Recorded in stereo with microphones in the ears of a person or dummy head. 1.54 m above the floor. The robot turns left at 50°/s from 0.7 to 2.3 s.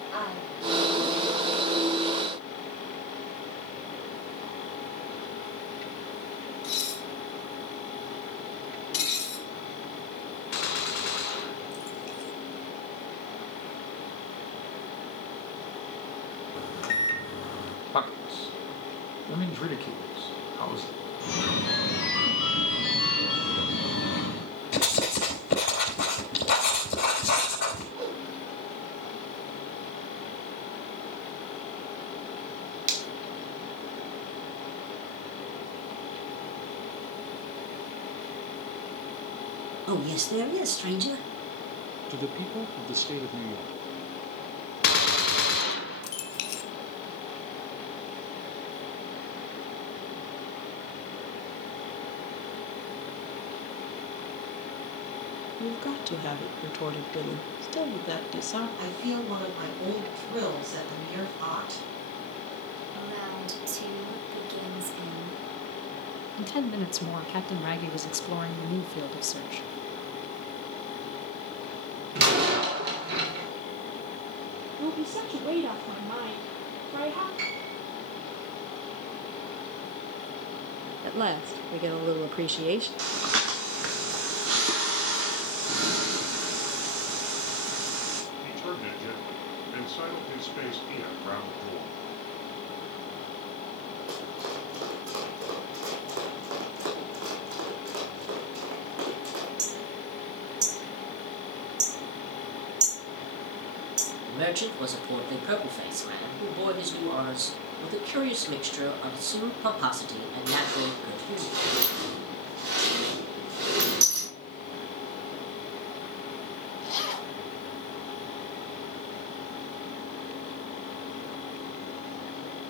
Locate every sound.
0.1 s a woman speaking: 10° right, 8 m; by 1.5 s 50° right, 8 m
6.6 s dishes clattering: 60° left (ahead or behind), 3 m
10.5 s a gunshot: 65° left (ahead or behind), 1.1 m
16.6 s a microwave: 65° left (ahead or behind), 1.5 m
17.9 s a man speaking: 30° left (ahead or behind), 1.4 m
21.2 s a phone ringing: 60° left (ahead or behind), 1.0 m
24.7 s writing: 60° left (ahead or behind), 3.5 m
28.0 s a whoosh: 30° right (ahead or behind), 2.5 m
32.9 s a finger snap: 45° right (ahead or behind), 2 m
39.9 s a man speaking: 80° right, 1.6 m
42.1 s a man speaking: 15° right (ahead or behind), 1.0 m
44.8 s a gunshot: 55° left (ahead or behind), 0.5 m
55.6 s a woman speaking: 40° left (ahead or behind), 1.4 m
58.8 s a woman speaking: 60° right (ahead or behind), 6 m
62.9 s a woman speaking: 85° right, 1.4 m
66.4 s a woman speaking: 55° left (ahead or behind), 1.0 m
72.2 s a door slam: 60° right (ahead or behind), 3 m
74.8 s a woman speaking: 35° right (ahead or behind), 1.0 m
77.4 s a piano: 90° right, 8.5 m
81.0 s a woman speaking: 40° right (ahead or behind), 0.6 m
83.0 s breathing: 75° right (ahead or behind), 1.6 m
88.4 s a man speaking: 70° left (ahead or behind), 1.7 m
94.1 s running footsteps: 40° right (ahead or behind), 2.5 m; by 99.5 s 75° right (ahead or behind), 5.5 m
99.6 s hammering: 25° right (ahead or behind), 1.5 m
104.3 s a man speaking: 75° right (ahead or behind), 2.5 m
110.5 s a sliding door: 70° right (ahead or behind), 7 m
116.8 s a zipper: 50° left (ahead or behind), 3.5 m